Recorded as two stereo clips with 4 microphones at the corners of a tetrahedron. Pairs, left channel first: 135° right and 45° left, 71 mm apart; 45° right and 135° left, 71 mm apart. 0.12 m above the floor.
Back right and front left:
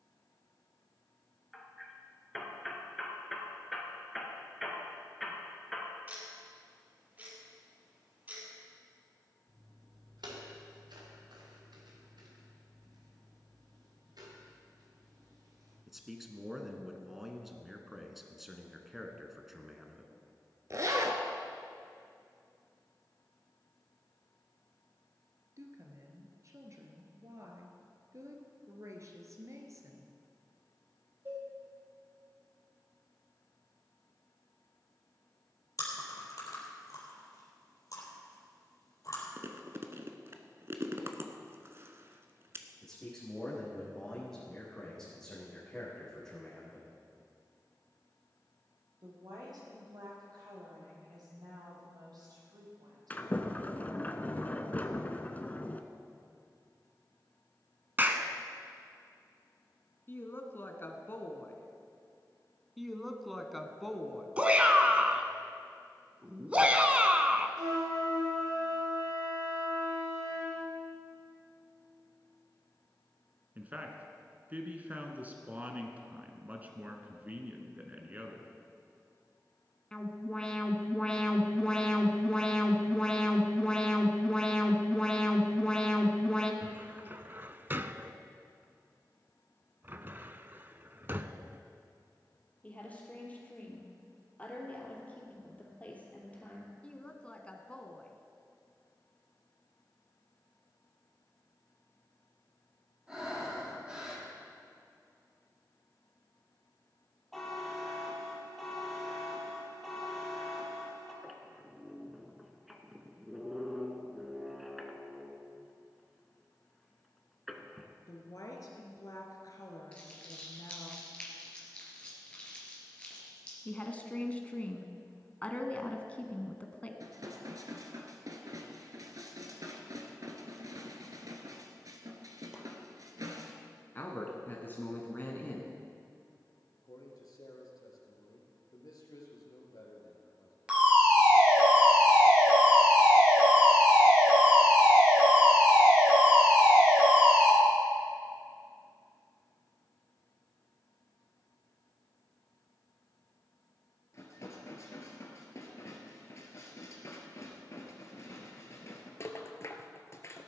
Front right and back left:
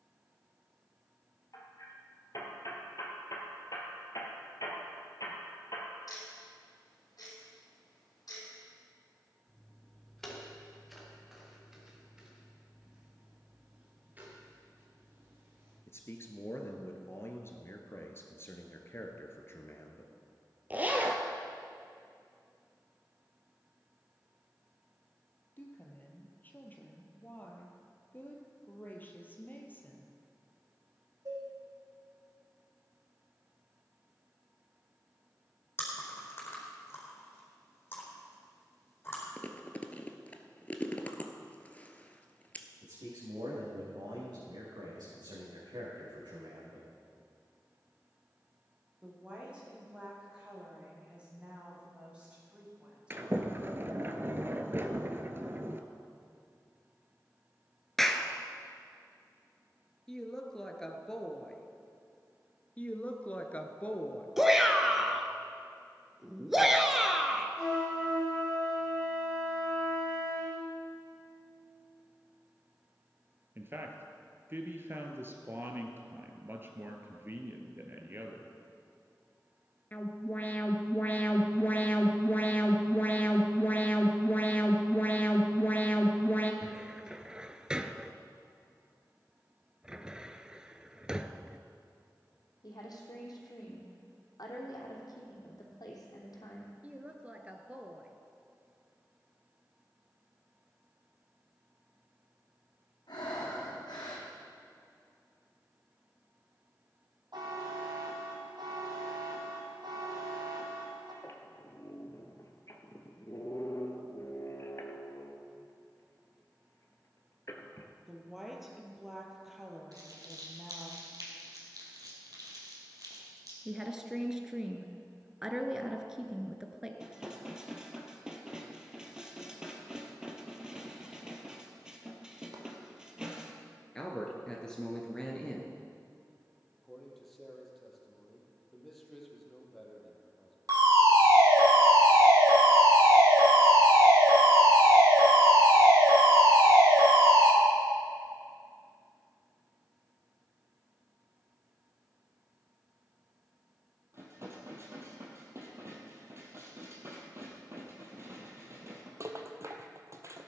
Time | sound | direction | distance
1.5 | hammering | 45° right | 2.5 m
6.1 | ticking | 15° right | 4.5 m
9.5 | footsteps | 35° left | 3.5 m
15.9 | a man speaking | 40° right | 1.5 m
20.7 | a zipper | 75° left | 1.4 m
25.6 | a woman speaking | 15° left | 2 m
31.2 | a cowbell | 100° left | 6 m
35.8 | chewing | 100° right | 4 m
39.4 | chewing | 15° left | 1.1 m
42.8 | a man speaking | 140° left | 5.5 m
49.0 | a woman speaking | 60° left | 5 m
53.1 | a sliding door | 170° left | 0.8 m
58.0 | a clap | 40° left | 1.0 m
60.1 | a woman speaking | 120° right | 1.3 m
62.8 | a woman speaking | 45° right | 1.1 m
64.4 | a shout | 60° left | 1.1 m
67.6 | a flute | 55° left | 6 m
73.5 | a man speaking | 100° left | 1.4 m
79.9 | an alarm | 70° right | 1.0 m
86.6 | a cupboard door | 65° left | 0.5 m
92.6 | a woman speaking | 70° right | 3 m
96.8 | a woman speaking | 175° left | 1.1 m
103.1 | breathing | 30° right | 3.5 m
107.3 | a buzzer | 135° left | 3 m
111.2 | a squeak | 40° right | 1.3 m
118.1 | a woman speaking | 140° right | 2.5 m
119.9 | crumpling | 150° left | 3.5 m
123.7 | a woman speaking | 160° right | 1.1 m
127.0 | dishes clattering | 55° left | 1.6 m
132.5 | chopping | 125° left | 2.5 m
133.9 | a man speaking | 115° right | 1.4 m
136.7 | a man speaking | 130° right | 2.5 m
140.7 | a fire alarm | 115° left | 4.5 m
154.1 | dishes clattering | 175° right | 2 m
159.2 | a rattle | straight behind | 1.0 m